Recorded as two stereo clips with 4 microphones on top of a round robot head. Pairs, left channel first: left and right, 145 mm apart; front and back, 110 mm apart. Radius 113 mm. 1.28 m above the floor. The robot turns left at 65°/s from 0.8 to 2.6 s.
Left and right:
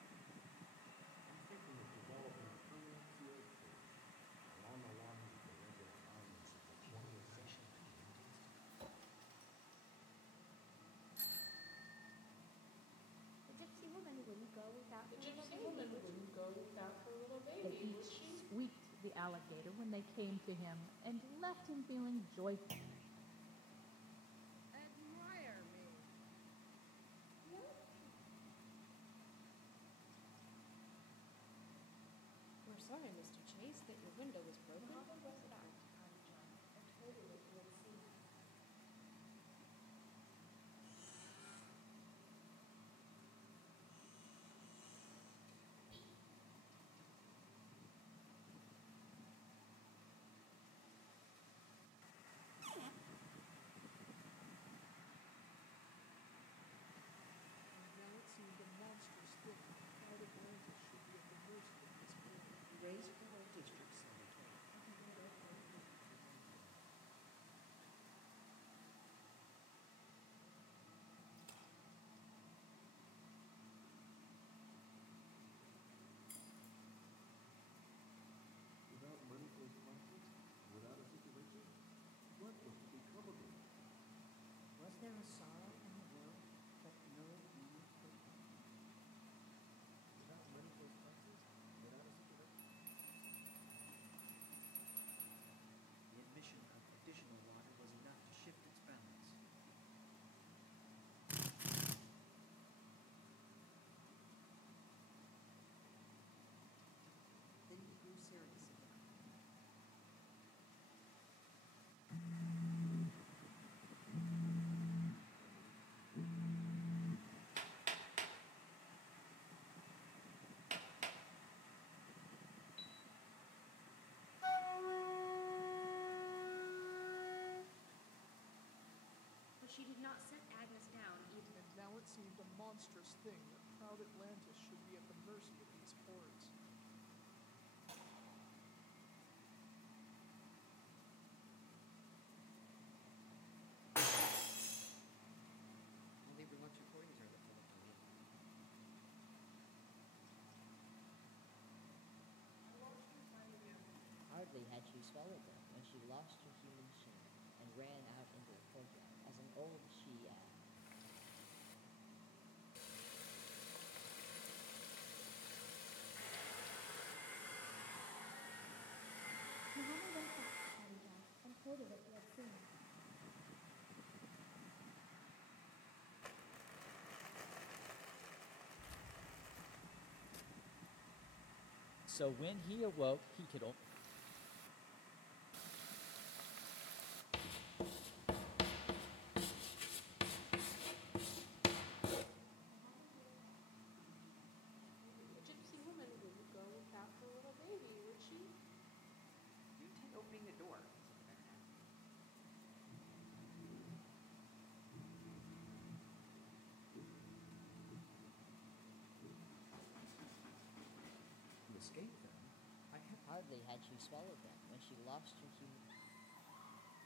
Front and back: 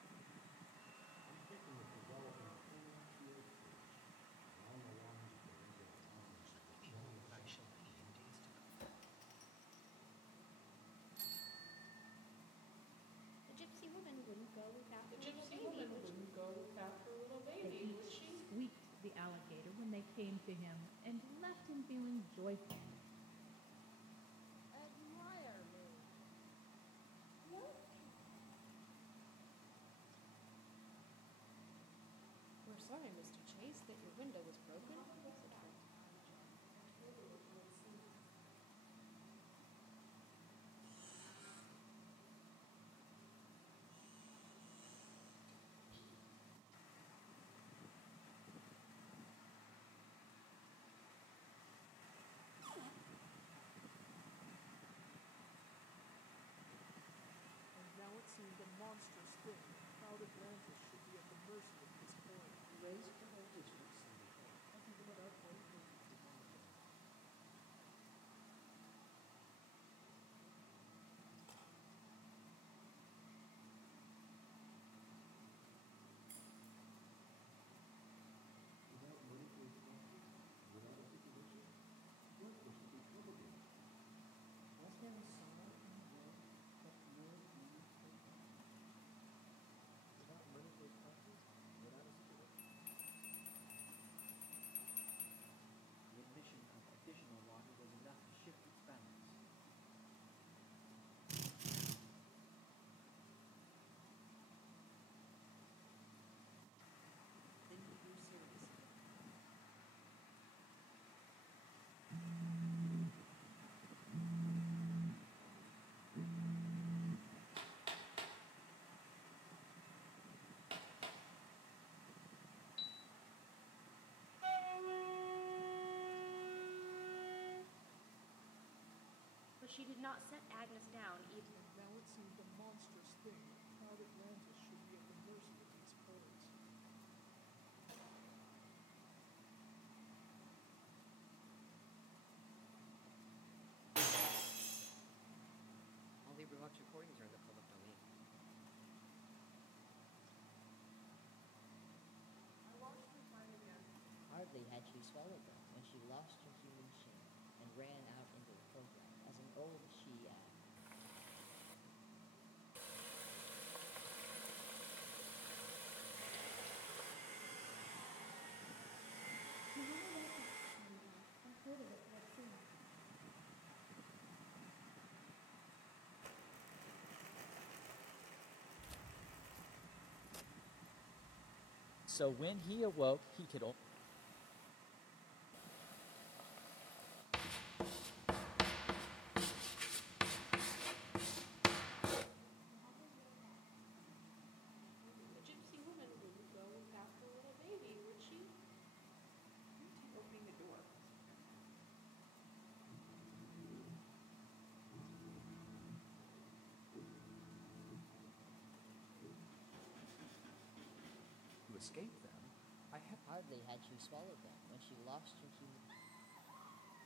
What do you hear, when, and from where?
1.3 s a man speaking: 70° right, 4.5 m; by 7.5 s 160° right, 4.5 m
6.5 s a man speaking: 95° left, 4.5 m
8.7 s a clink: 25° right, 1.3 m
11.2 s a bicycle bell: 165° right, 2 m
13.5 s a woman speaking: 15° right, 2.5 m
15.1 s a woman speaking: 145° left, 6.5 m
17.6 s a woman speaking: 155° right, 1.1 m
22.7 s a clunk: 125° right, 1.3 m
24.7 s a woman speaking: 60° right, 0.9 m
27.4 s a child speaking: 35° left, 3 m
32.7 s a woman speaking: 145° left, 2.5 m
34.8 s a woman speaking: 170° left, 6.5 m
40.8 s a squeak: 140° left, 8.5 m
45.9 s whispering: 145° right, 9 m
52.6 s a cupboard door: 130° right, 1.6 m
57.8 s a woman speaking: 70° left, 2 m
62.7 s a woman speaking: 125° right, 3.5 m
64.7 s a man speaking: 110° left, 3 m
71.4 s a splash: 105° right, 9 m
76.3 s keys jangling: straight behind, 8.5 m
78.9 s a man speaking: 155° right, 3 m
84.8 s a woman speaking: straight behind, 3 m
90.2 s a man speaking: 55° right, 2 m
92.6 s a bell: 25° right, 2.5 m
96.1 s a man speaking: 80° right, 2 m
101.3 s a drill: 170° right, 1.7 m
107.7 s a woman speaking: 160° left, 3 m
112.1 s a phone buzzing: 145° left, 1.0 m
117.6 s hammering: 125° right, 2 m
122.8 s a piano: 30° left, 1.0 m
124.4 s a flute: 155° left, 0.7 m
129.6 s a woman speaking: 100° left, 3 m
131.5 s a woman speaking: 175° right, 1.5 m
137.9 s a gunshot: 135° right, 4.5 m
143.9 s breaking glass: 165° left, 7.5 m
146.3 s a man speaking: 100° left, 2 m
152.7 s a woman speaking: 125° left, 8 m
154.3 s a man speaking: 35° right, 1.2 m
160.8 s a running tap: 105° left, 3.5 m
166.2 s a hair dryer: 170° left, 7 m
169.8 s a woman speaking: 145° right, 3 m
176.2 s crumpling: 175° left, 5 m
178.8 s keys jangling: 90° left, 0.7 m
182.1 s a man speaking: 40° left, 0.6 m
183.8 s a running tap: 80° right, 1.1 m
187.3 s writing: 75° left, 0.8 m
192.7 s a woman speaking: 110° right, 9 m
195.3 s a woman speaking: 155° left, 3.5 m
199.8 s a man speaking: 175° right, 4.5 m
202.9 s a phone buzzing: 60° left, 3 m
209.5 s dishes clattering: 160° left, 8.5 m
211.7 s a man speaking: 90° left, 2.5 m
213.3 s a man speaking: 140° left, 0.9 m
215.9 s laughter: 140° left, 9 m